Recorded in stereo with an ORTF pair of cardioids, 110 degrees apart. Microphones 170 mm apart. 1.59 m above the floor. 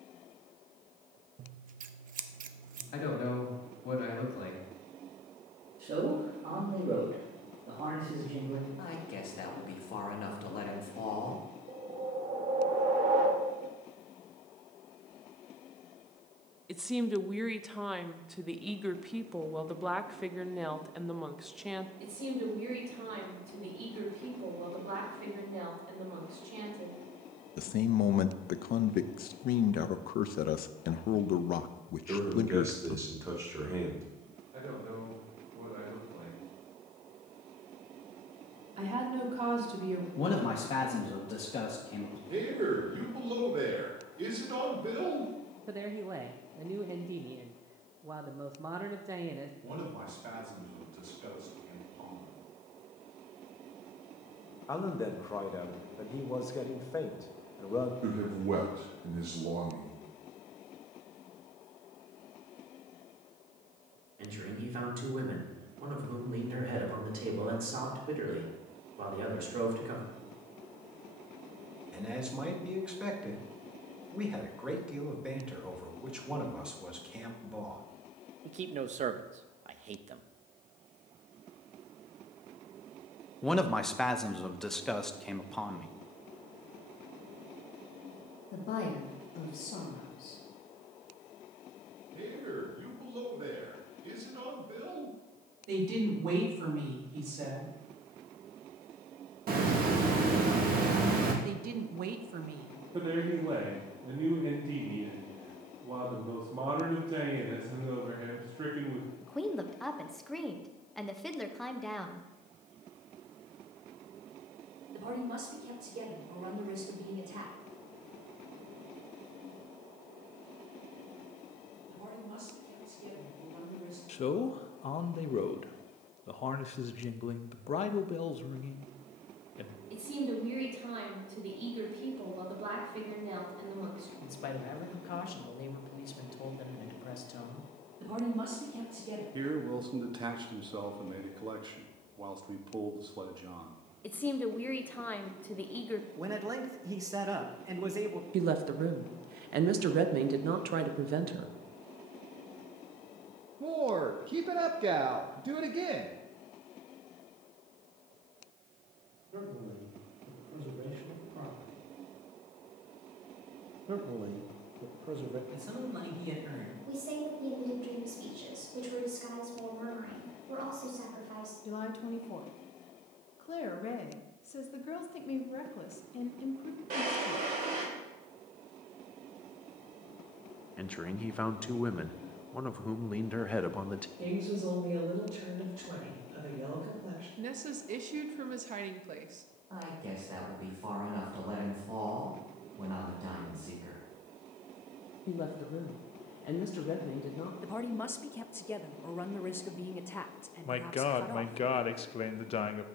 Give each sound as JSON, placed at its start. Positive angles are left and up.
{"t": 1.4, "sound": "scissors", "azimuth_deg": -55, "distance_m": 0.6}
{"t": 2.9, "sound": "a man speaking", "azimuth_deg": 70, "distance_m": 2.5}
{"t": 5.8, "sound": "a man speaking", "azimuth_deg": -55, "distance_m": 2.5}
{"t": 8.8, "sound": "a man speaking", "azimuth_deg": 60, "distance_m": 2.0}
{"t": 11.7, "sound": "a whoosh", "azimuth_deg": -40, "distance_m": 1.5}
{"t": 16.7, "sound": "a woman speaking", "azimuth_deg": 0, "distance_m": 0.6}
{"t": 22.0, "sound": "a woman speaking", "azimuth_deg": -65, "distance_m": 3.0}
{"t": 27.6, "sound": "a man speaking", "azimuth_deg": 60, "distance_m": 0.6}
{"t": 32.1, "sound": "a man speaking", "azimuth_deg": -20, "distance_m": 2.0}
{"t": 34.5, "sound": "a man speaking", "azimuth_deg": -50, "distance_m": 3.0}
{"t": 38.8, "sound": "a woman speaking", "azimuth_deg": -40, "distance_m": 2.0}
{"t": 40.2, "sound": "a man speaking", "azimuth_deg": 40, "distance_m": 1.4}
{"t": 42.3, "sound": "a man speaking", "azimuth_deg": -30, "distance_m": 2.5}
{"t": 45.7, "sound": "a man speaking", "azimuth_deg": -20, "distance_m": 0.5}
{"t": 49.6, "sound": "a man speaking", "azimuth_deg": -65, "distance_m": 4.0}
{"t": 54.7, "sound": "a man speaking", "azimuth_deg": 20, "distance_m": 1.2}
{"t": 58.0, "sound": "a man speaking", "azimuth_deg": -70, "distance_m": 1.2}
{"t": 64.2, "sound": "a man speaking", "azimuth_deg": -55, "distance_m": 3.0}
{"t": 71.9, "sound": "a man speaking", "azimuth_deg": -5, "distance_m": 1.9}
{"t": 78.5, "sound": "a man speaking", "azimuth_deg": -45, "distance_m": 0.7}
{"t": 83.4, "sound": "a man speaking", "azimuth_deg": 5, "distance_m": 0.7}
{"t": 88.5, "sound": "a woman speaking", "azimuth_deg": 60, "distance_m": 1.6}
{"t": 92.1, "sound": "a man speaking", "azimuth_deg": -40, "distance_m": 3.0}
{"t": 95.7, "sound": "a woman speaking", "azimuth_deg": -65, "distance_m": 3.5}
{"t": 99.5, "sound": "a hiss", "azimuth_deg": -60, "distance_m": 1.8}
{"t": 101.4, "sound": "a woman speaking", "azimuth_deg": -65, "distance_m": 0.9}
{"t": 102.9, "sound": "a man speaking", "azimuth_deg": -30, "distance_m": 1.6}
{"t": 109.2, "sound": "a woman speaking", "azimuth_deg": 0, "distance_m": 0.9}
{"t": 114.9, "sound": "a woman speaking", "azimuth_deg": -65, "distance_m": 4.0}
{"t": 121.9, "sound": "a woman speaking", "azimuth_deg": -60, "distance_m": 4.0}
{"t": 124.1, "sound": "a man speaking", "azimuth_deg": 40, "distance_m": 0.7}
{"t": 129.9, "sound": "a woman speaking", "azimuth_deg": -45, "distance_m": 3.5}
{"t": 134.2, "sound": "a man speaking", "azimuth_deg": 65, "distance_m": 1.3}
{"t": 138.0, "sound": "a woman speaking", "azimuth_deg": -30, "distance_m": 2.0}
{"t": 139.3, "sound": "a man speaking", "azimuth_deg": -25, "distance_m": 1.2}
{"t": 144.0, "sound": "a woman speaking", "azimuth_deg": 10, "distance_m": 0.9}
{"t": 146.2, "sound": "a man speaking", "azimuth_deg": -20, "distance_m": 1.1}
{"t": 148.3, "sound": "a woman speaking", "azimuth_deg": -70, "distance_m": 0.8}
{"t": 153.6, "sound": "a woman speaking", "azimuth_deg": -30, "distance_m": 0.6}
{"t": 159.3, "sound": "a man speaking", "azimuth_deg": -55, "distance_m": 3.5}
{"t": 163.9, "sound": "a man speaking", "azimuth_deg": -30, "distance_m": 1.3}
{"t": 165.5, "sound": "a man speaking", "azimuth_deg": -25, "distance_m": 2.0}
{"t": 166.9, "sound": "a woman speaking", "azimuth_deg": -70, "distance_m": 4.5}
{"t": 171.7, "sound": "a woman speaking", "azimuth_deg": 40, "distance_m": 1.1}
{"t": 176.9, "sound": "a drawer", "azimuth_deg": -60, "distance_m": 3.0}
{"t": 180.8, "sound": "a man speaking", "azimuth_deg": 5, "distance_m": 0.5}
{"t": 184.2, "sound": "a woman speaking", "azimuth_deg": -50, "distance_m": 3.0}
{"t": 187.4, "sound": "a woman speaking", "azimuth_deg": -50, "distance_m": 0.8}
{"t": 189.7, "sound": "a man speaking", "azimuth_deg": -30, "distance_m": 2.5}
{"t": 195.3, "sound": "a woman speaking", "azimuth_deg": 50, "distance_m": 1.0}
{"t": 197.6, "sound": "a woman speaking", "azimuth_deg": 15, "distance_m": 0.7}
{"t": 200.7, "sound": "a man speaking", "azimuth_deg": 35, "distance_m": 0.6}